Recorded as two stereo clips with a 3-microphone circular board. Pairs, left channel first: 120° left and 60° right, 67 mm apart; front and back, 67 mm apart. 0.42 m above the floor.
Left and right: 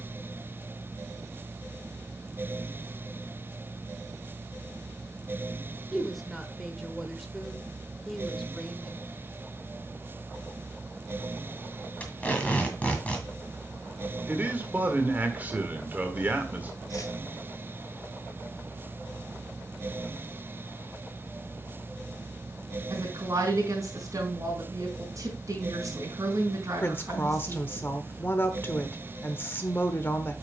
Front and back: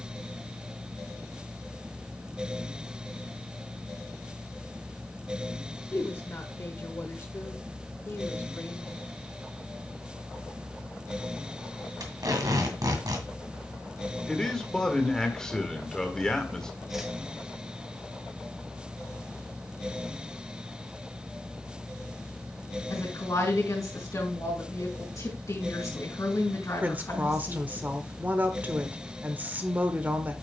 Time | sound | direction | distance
5.9 | a woman speaking | 30° left | 1.1 m
12.0 | tape being pulled | 175° right | 2 m
14.3 | a man speaking | 70° right | 1.5 m
16.9 | a whoosh | 95° left | 2.5 m
22.9 | a woman speaking | 25° right | 4 m
26.8 | a woman speaking | 145° left | 1.0 m